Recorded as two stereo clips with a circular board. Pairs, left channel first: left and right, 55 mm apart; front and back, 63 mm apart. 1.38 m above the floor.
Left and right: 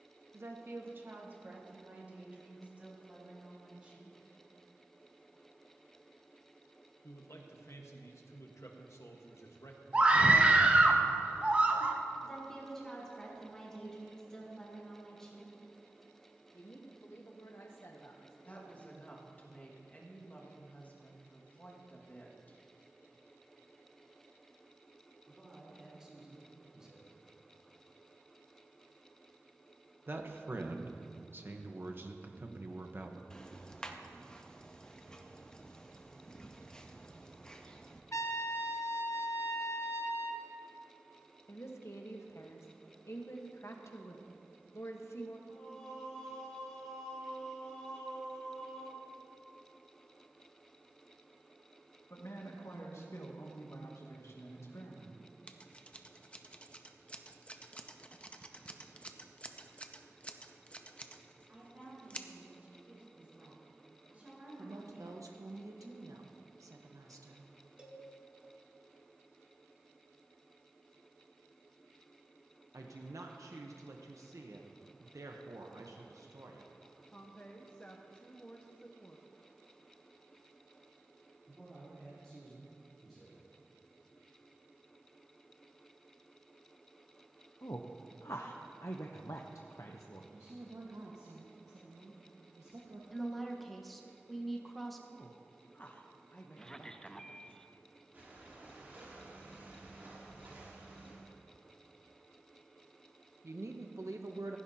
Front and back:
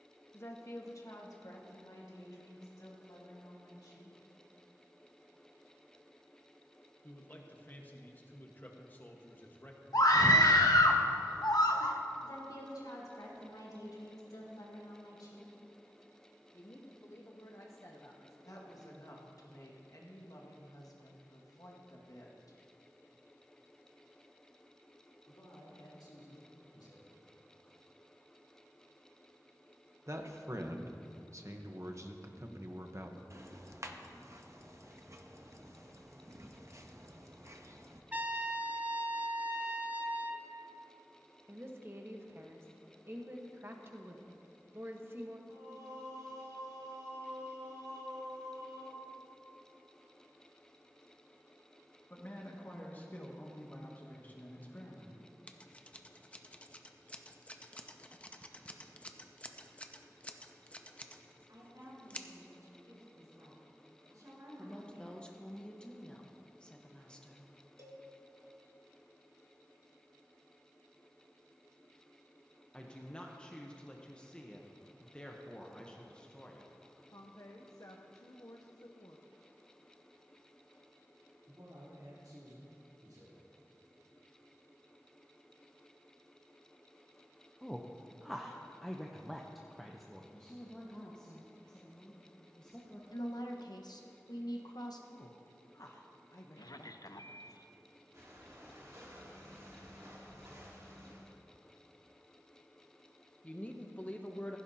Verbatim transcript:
As I feel the child's breath in my daydreams still fluttering on my cheek. We would like to fancy these two intrepid soldiers as rectors. As I feel the child's breath in my daydreams still fluttering on my cheek. You needn't believe a word I said about Mister That was enough to make any loving husband go white a bit. Goodbye, Aunt Susan, he said. That friend, saying the words as if the company were about them. In this gaiety of Paris, England cracked her whip. Lord Seymour... But man acquires skill only by observation and experiment. I found the means to fix this lock. I shall learn Promote those whom you do know, said the master. I do not choose to let you see it, therefore I shall destroy it. Pompey sat two morsels at work. Goodbye, Aunt Susan, he said. Oh, ah, I recollect, cried his lawyers. Only one guide, sir, said Emily. We set forth. In the latter case, we need cross... Oh, ah, I recollect. You needn't believe a word of...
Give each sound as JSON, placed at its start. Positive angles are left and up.
{"t": 0.3, "sound": "a woman speaking", "azimuth_deg": -55, "distance_m": 1.0}
{"t": 7.0, "sound": "a man speaking", "azimuth_deg": 60, "distance_m": 1.4}
{"t": 9.9, "sound": "a scream", "azimuth_deg": -20, "distance_m": 1.4}
{"t": 12.2, "sound": "a woman speaking", "azimuth_deg": 10, "distance_m": 4.0}
{"t": 16.5, "sound": "a woman speaking", "azimuth_deg": 45, "distance_m": 0.8}
{"t": 18.4, "sound": "a woman speaking", "azimuth_deg": 30, "distance_m": 1.9}
{"t": 25.3, "sound": "a man speaking", "azimuth_deg": -10, "distance_m": 4.0}
{"t": 30.1, "sound": "a man speaking", "azimuth_deg": -140, "distance_m": 1.0}
{"t": 33.3, "sound": "ticking", "azimuth_deg": 165, "distance_m": 0.8}
{"t": 38.1, "sound": "a trumpet", "azimuth_deg": 115, "distance_m": 0.7}
{"t": 41.5, "sound": "a woman speaking", "azimuth_deg": 125, "distance_m": 1.2}
{"t": 45.5, "sound": "singing", "azimuth_deg": 170, "distance_m": 2.0}
{"t": 52.1, "sound": "a man speaking", "azimuth_deg": 60, "distance_m": 1.9}
{"t": 55.5, "sound": "scissors", "azimuth_deg": 45, "distance_m": 0.7}
{"t": 61.5, "sound": "a woman speaking", "azimuth_deg": -150, "distance_m": 5.0}
{"t": 64.6, "sound": "a woman speaking", "azimuth_deg": -75, "distance_m": 1.1}
{"t": 67.8, "sound": "a cowbell", "azimuth_deg": -155, "distance_m": 1.7}
{"t": 72.7, "sound": "a woman speaking", "azimuth_deg": -75, "distance_m": 0.9}
{"t": 77.1, "sound": "a woman speaking", "azimuth_deg": 25, "distance_m": 0.8}
{"t": 81.5, "sound": "a man speaking", "azimuth_deg": -175, "distance_m": 3.5}
{"t": 87.6, "sound": "a woman speaking", "azimuth_deg": 90, "distance_m": 0.7}
{"t": 90.3, "sound": "a woman speaking", "azimuth_deg": -80, "distance_m": 1.4}
{"t": 93.1, "sound": "a woman speaking", "azimuth_deg": 5, "distance_m": 1.2}
{"t": 95.1, "sound": "a woman speaking", "azimuth_deg": 30, "distance_m": 0.9}
{"t": 96.6, "sound": "a man speaking", "azimuth_deg": 15, "distance_m": 0.6}
{"t": 98.1, "sound": "breathing", "azimuth_deg": -140, "distance_m": 2.5}
{"t": 103.4, "sound": "a woman speaking", "azimuth_deg": -70, "distance_m": 0.7}